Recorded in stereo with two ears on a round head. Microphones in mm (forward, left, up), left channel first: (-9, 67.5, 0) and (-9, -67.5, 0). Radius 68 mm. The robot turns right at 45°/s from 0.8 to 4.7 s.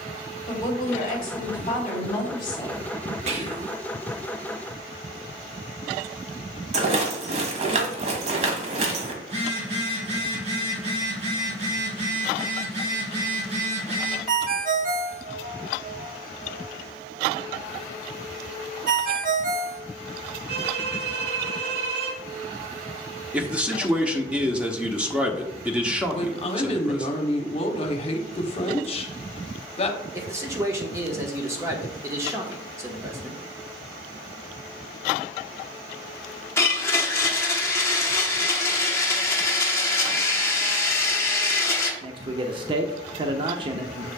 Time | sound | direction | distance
0.5 | a woman speaking | 65° left | 2.5 m
3.3 | whispering | 45° right (ahead or behind) | 1.4 m
6.7 | a rattle | 45° right (ahead or behind) | 1.5 m
9.2 | a phone buzzing | 40° right (ahead or behind) | 3.5 m
14.3 | a ringtone | 60° right (ahead or behind) | 0.8 m
20.5 | a violin | 80° right | 3 m
23.3 | a man speaking | 10° right (ahead or behind) | 0.8 m
26.1 | a woman speaking | 40° left (ahead or behind) | 1.0 m
30.1 | a man speaking | 20° right (ahead or behind) | 1.2 m
36.6 | a blender | 20° left (ahead or behind) | 1.0 m
42.0 | a man speaking | 35° right (ahead or behind) | 0.8 m